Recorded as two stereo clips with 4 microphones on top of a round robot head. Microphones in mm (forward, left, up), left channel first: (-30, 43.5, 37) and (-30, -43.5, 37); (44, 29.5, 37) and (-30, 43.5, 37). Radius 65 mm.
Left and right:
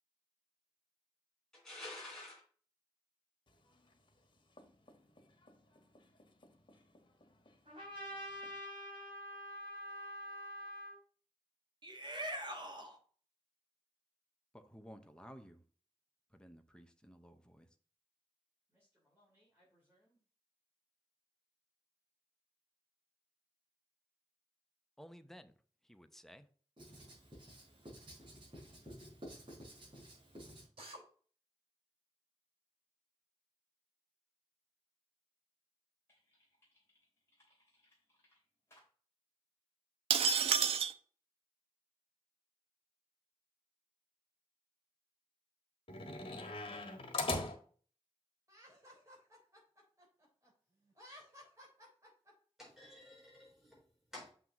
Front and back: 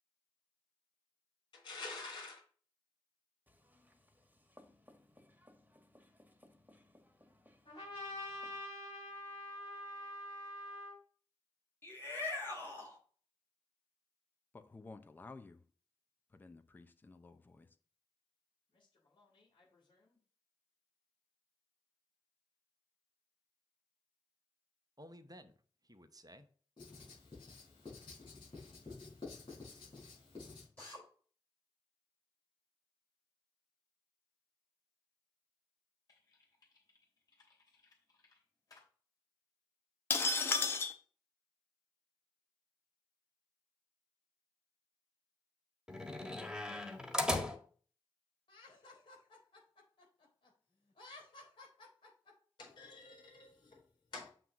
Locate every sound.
1.5 s crushing: 5° left, 3.5 m
3.5 s knocking: 105° left, 1.4 m
7.7 s a trumpet: 50° right, 4.5 m
11.8 s a shout: 70° right, 2.0 m
14.5 s a man speaking: 20° left, 0.8 m
18.7 s a man speaking: 20° right, 3 m
25.0 s a man speaking: 175° left, 0.7 m
26.8 s writing: 45° right, 5 m
30.8 s a drill: 85° right, 4 m
36.1 s typing on a keyboard: 20° left, 3 m
40.1 s breaking glass: 75° right, 0.5 m
45.9 s a door slam: 90° left, 1.5 m
48.5 s laughter: 30° right, 3.5 m
52.6 s a clunk: 5° right, 4 m